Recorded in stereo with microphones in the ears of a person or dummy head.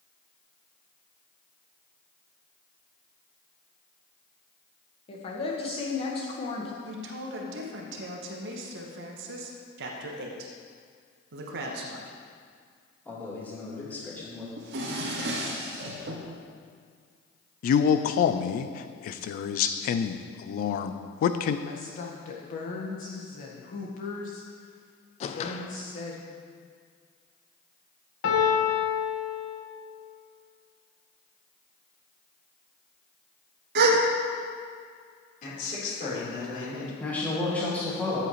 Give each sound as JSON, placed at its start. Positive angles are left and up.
{"t": 5.1, "sound": "a woman speaking", "side_deg": 35, "distance_m": 1.6}
{"t": 6.8, "sound": "a woman speaking", "side_deg": -70, "distance_m": 1.5}
{"t": 9.8, "sound": "a man speaking", "side_deg": -60, "distance_m": 1.0}
{"t": 13.1, "sound": "a man speaking", "side_deg": 10, "distance_m": 3.5}
{"t": 14.6, "sound": "a drawer", "side_deg": -60, "distance_m": 1.4}
{"t": 17.6, "sound": "a man speaking", "side_deg": 50, "distance_m": 0.5}
{"t": 21.7, "sound": "a woman speaking", "side_deg": 45, "distance_m": 1.6}
{"t": 25.2, "sound": "a whoosh", "side_deg": 40, "distance_m": 0.7}
{"t": 28.2, "sound": "a piano", "side_deg": 75, "distance_m": 1.7}
{"t": 33.8, "sound": "a gasp", "side_deg": -60, "distance_m": 1.2}
{"t": 35.4, "sound": "a man speaking", "side_deg": 55, "distance_m": 4.0}
{"t": 37.0, "sound": "a man speaking", "side_deg": 10, "distance_m": 2.0}